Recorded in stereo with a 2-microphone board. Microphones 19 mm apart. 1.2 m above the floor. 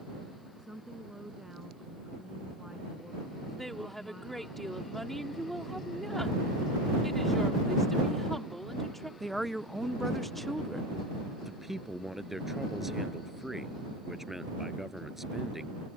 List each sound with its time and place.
0.6 s a woman speaking: 20° right (ahead or behind); by 4.5 s 30° right (ahead or behind)
3.5 s a woman speaking: 10° left (ahead or behind)
9.2 s a woman speaking: 5° left (ahead or behind)
11.4 s a man speaking: 15° right (ahead or behind)